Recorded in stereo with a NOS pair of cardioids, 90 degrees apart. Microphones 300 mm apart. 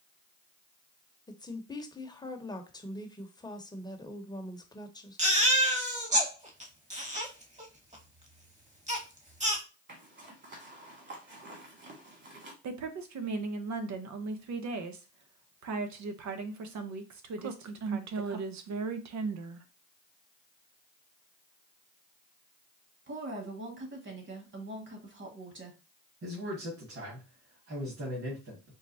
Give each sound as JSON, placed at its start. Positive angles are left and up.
{"t": 1.3, "sound": "a woman speaking", "azimuth_deg": 15, "distance_m": 0.9}
{"t": 5.2, "sound": "a baby crying", "azimuth_deg": -25, "distance_m": 1.3}
{"t": 9.9, "sound": "a zipper", "azimuth_deg": -35, "distance_m": 1.8}
{"t": 12.6, "sound": "a woman speaking", "azimuth_deg": -65, "distance_m": 1.0}
{"t": 17.4, "sound": "a woman speaking", "azimuth_deg": -65, "distance_m": 0.8}
{"t": 23.1, "sound": "a woman speaking", "azimuth_deg": -40, "distance_m": 1.8}
{"t": 26.2, "sound": "a man speaking", "azimuth_deg": -50, "distance_m": 2.0}